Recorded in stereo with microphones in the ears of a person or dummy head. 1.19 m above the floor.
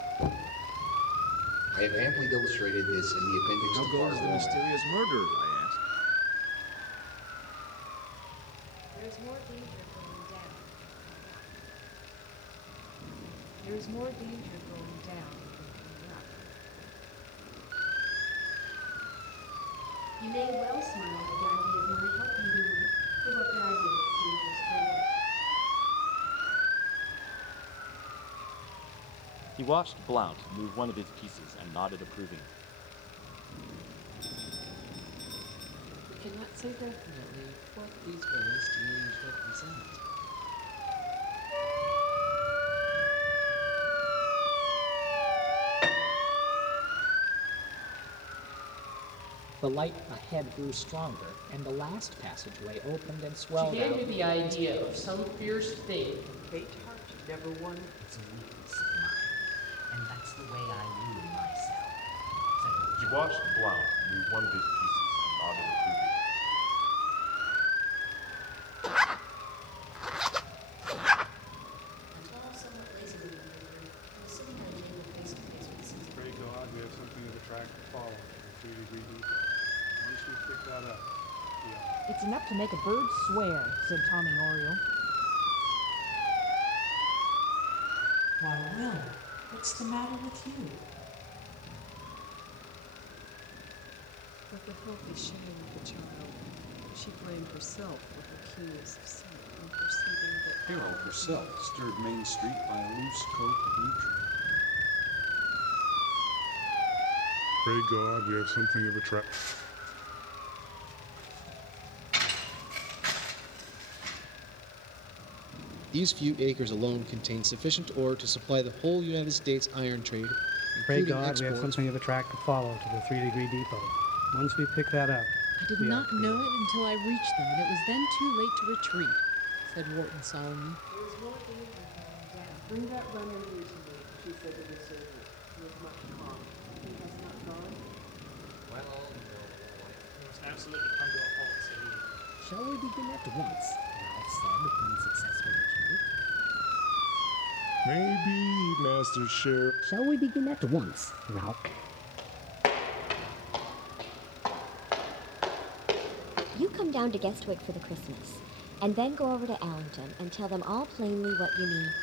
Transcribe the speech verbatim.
I have amply illustrated this in the appendix to part one. How goes the mysterious murder, I ask? There's more danger going down. There's more danger going down than coming up. You may well smile at the idea of my helping you, but what could I do to prove this further? He watched Blount move one of his pieces and nodded approvingly. We cannot say definitely what these various D N As represent. The light ahead grew stronger, and the last passageway opened and swelled out. She gave me the idea of some fierce thing. Fate heart never won. It's a weakness of mine, and that's the way I rule myself. He watched Blount move one of his pieces and nodded approvingly. I'm tall, somewhat lazy with the I'm sitting on a table face to face with the season. Pray God we have something of a track to follow. three degree detail. Once we pick that up, yeah. It's enough to make a bird swear, said Tommy Oriole. Why, Will, what's the matter with you? But the healthy shame of the child, she blamed herself for her keenness of sight and perceiving that Harold herself stirred Main Street by a loose coat of nutrient. Pray God we have something of a trap. These few acres alone contain sufficient ore to supply the whole United States iron trade. Pray God we have something of a track to follow to the three degree depot. Once we pick that up, I did not know it until I reached them, and it was then too late to retreat, said Wharton solemnly. There was more danger going down. Bring that runner here to me, she said to the servant, who was much calmed. He has not gone? Well, no. It was absolutely come to a halt, said he. Shall we begin at once? Ralph said, when successful retreat. Maybe, Master Sheriff. Shall we begin at once, Ralph? You come down to Guestwick for the Christmas, and then go over to Allington and tell them all plainly what you mean.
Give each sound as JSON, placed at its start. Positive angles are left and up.
{"t": 0.2, "sound": "knocking", "side_deg": 80, "distance_m": 0.9}
{"t": 1.7, "sound": "a man speaking", "side_deg": 40, "distance_m": 5.0}
{"t": 3.7, "sound": "a man speaking", "side_deg": -75, "distance_m": 0.8}
{"t": 8.9, "sound": "a woman speaking", "side_deg": 20, "distance_m": 5.0}
{"t": 13.6, "sound": "a woman speaking", "side_deg": 20, "distance_m": 2.0}
{"t": 20.2, "sound": "a woman speaking", "side_deg": -5, "distance_m": 10.0}
{"t": 29.6, "sound": "a man speaking", "side_deg": 25, "distance_m": 0.7}
{"t": 34.2, "sound": "a bell", "side_deg": 0, "distance_m": 4.5}
{"t": 36.1, "sound": "a woman speaking", "side_deg": -30, "distance_m": 3.5}
{"t": 41.5, "sound": "a flute", "side_deg": 0, "distance_m": 1.3}
{"t": 45.8, "sound": "a piano", "side_deg": -5, "distance_m": 2.0}
{"t": 49.6, "sound": "a man speaking", "side_deg": -25, "distance_m": 1.4}
{"t": 53.6, "sound": "a woman speaking", "side_deg": -15, "distance_m": 6.0}
{"t": 56.5, "sound": "a woman speaking", "side_deg": 5, "distance_m": 3.5}
{"t": 58.0, "sound": "a man speaking", "side_deg": -10, "distance_m": 7.0}
{"t": 63.0, "sound": "a man speaking", "side_deg": 5, "distance_m": 5.0}
{"t": 68.8, "sound": "a zipper", "side_deg": -5, "distance_m": 0.6}
{"t": 72.1, "sound": "a woman speaking", "side_deg": -55, "distance_m": 7.0}
{"t": 76.2, "sound": "a man speaking", "side_deg": 25, "distance_m": 2.5}
{"t": 82.1, "sound": "a woman speaking", "side_deg": -25, "distance_m": 0.8}
{"t": 88.4, "sound": "a woman speaking", "side_deg": 30, "distance_m": 9.0}
{"t": 94.5, "sound": "a woman speaking", "side_deg": 90, "distance_m": 1.8}
{"t": 100.7, "sound": "a man speaking", "side_deg": -55, "distance_m": 2.5}
{"t": 107.7, "sound": "a man speaking", "side_deg": -60, "distance_m": 0.7}
{"t": 109.3, "sound": "dishes clattering", "side_deg": -45, "distance_m": 5.5}
{"t": 115.9, "sound": "a man speaking", "side_deg": -30, "distance_m": 0.9}
{"t": 120.9, "sound": "a man speaking", "side_deg": 5, "distance_m": 0.6}
{"t": 125.6, "sound": "a woman speaking", "side_deg": -45, "distance_m": 0.8}
{"t": 130.9, "sound": "a woman speaking", "side_deg": 30, "distance_m": 4.5}
{"t": 132.7, "sound": "a woman speaking", "side_deg": -25, "distance_m": 3.5}
{"t": 138.7, "sound": "a man speaking", "side_deg": -30, "distance_m": 5.0}
{"t": 140.2, "sound": "a man speaking", "side_deg": 30, "distance_m": 4.0}
{"t": 142.4, "sound": "a man speaking", "side_deg": 10, "distance_m": 1.4}
{"t": 147.8, "sound": "a man speaking", "side_deg": 80, "distance_m": 0.7}
{"t": 149.8, "sound": "a man speaking", "side_deg": -5, "distance_m": 0.5}
{"t": 151.6, "sound": "footsteps", "side_deg": 40, "distance_m": 4.0}
{"t": 156.6, "sound": "a woman speaking", "side_deg": -25, "distance_m": 0.8}